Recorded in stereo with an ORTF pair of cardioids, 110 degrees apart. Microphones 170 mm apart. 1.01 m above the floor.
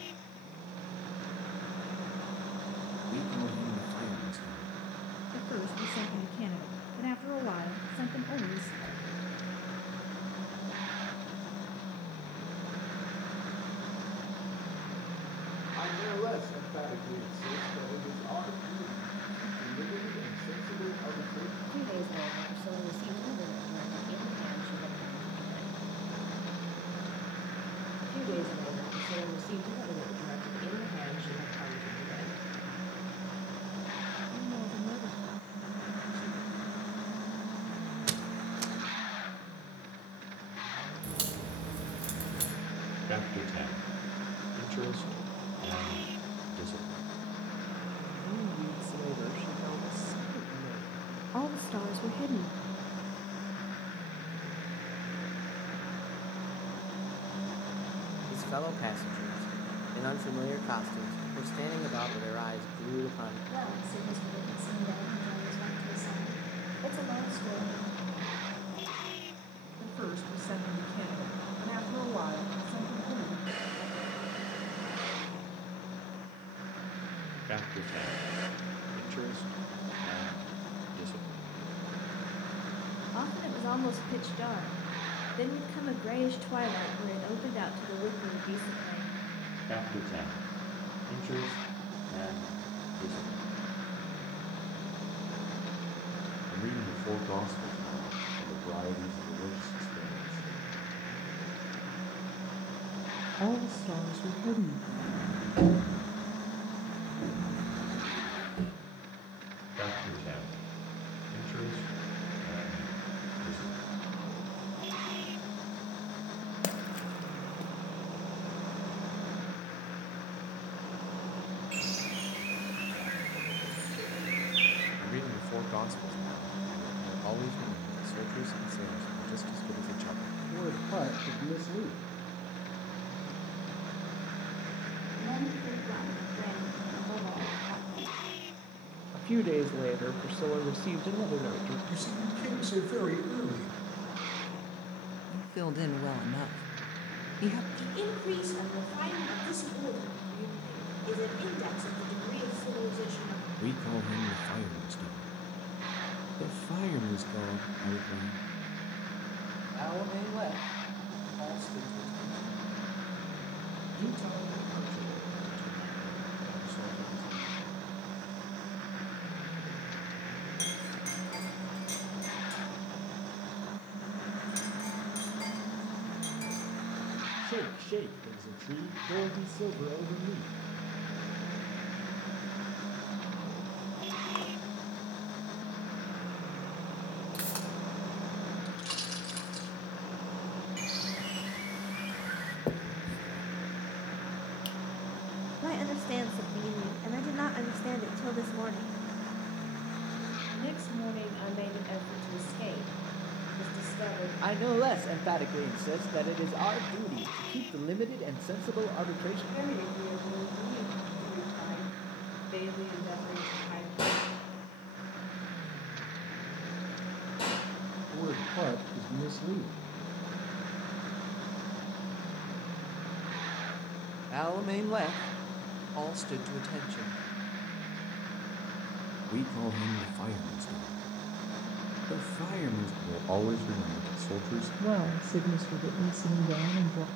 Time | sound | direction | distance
3.1 | a man speaking | 60° left | 2 m
5.3 | a woman speaking | 50° left | 0.6 m
8.8 | a whoosh | 10° right | 5 m
15.8 | a man speaking | 25° left | 2.5 m
21.6 | a woman speaking | 55° right | 1.8 m
28.0 | a woman speaking | 5° right | 3.5 m
34.3 | a woman speaking | 25° right | 0.7 m
38.1 | a squeak | 70° right | 0.6 m
41.0 | a crack | 35° right | 4 m
43.1 | a man speaking | 40° right | 2.5 m
48.0 | a woman speaking | 45° right | 1.0 m
51.3 | a woman speaking | 10° left | 0.5 m
58.3 | a man speaking | 20° left | 0.7 m
63.5 | a woman speaking | 15° right | 4 m
69.8 | a woman speaking | 25° right | 2.0 m
73.5 | a drawer | straight ahead | 5 m
77.5 | a man speaking | 50° right | 1.0 m
83.1 | a woman speaking | 65° left | 0.9 m
89.7 | a man speaking | 5° left | 1.8 m
96.5 | a man speaking | 20° left | 1.1 m
103.4 | a woman speaking | straight ahead | 0.9 m
104.9 | a sliding door | 55° right | 1.4 m
109.8 | a man speaking | 10° left | 4.5 m
116.6 | a splash | 50° left | 0.6 m
121.7 | a bird | 40° right | 3.5 m
125.0 | a man speaking | 65° left | 0.7 m
127.0 | a man speaking | 55° left | 0.6 m
130.5 | a man speaking | 15° left | 0.9 m
135.2 | a woman speaking | 25° right | 2 m
139.1 | a woman speaking | 5° right | 0.8 m
141.9 | a man speaking | straight ahead | 4.5 m
145.3 | a woman speaking | 55° left | 0.5 m
147.8 | a woman speaking | 40° left | 3.5 m
153.6 | a man speaking | 40° left | 0.6 m
159.7 | a woman speaking | 10° right | 4.5 m
163.9 | a man speaking | 65° right | 1.3 m
170.6 | a clink | 15° left | 3.5 m
177.4 | a man speaking | 55° right | 0.8 m
184.3 | a splash | 30° left | 1.1 m
187.3 | a pop | 10° left | 3 m
188.7 | a pop | 5° left | 3.5 m
190.8 | a bird | 5° right | 5 m
192.7 | a finger snap | 25° left | 0.5 m
195.6 | a woman speaking | 5° right | 0.7 m
200.5 | a woman speaking | 35° left | 1.6 m
204.4 | a man speaking | 30° right | 0.6 m
209.5 | a woman speaking | 60° left | 3 m
214.0 | a gunshot | 30° left | 3 m
218.1 | a man speaking | 30° right | 1.0 m
224.3 | a woman speaking | straight ahead | 0.8 m
229.3 | a man speaking | 15° left | 1.0 m
233.0 | a man speaking | 15° right | 0.6 m
234.8 | a woman speaking | 25° right | 0.6 m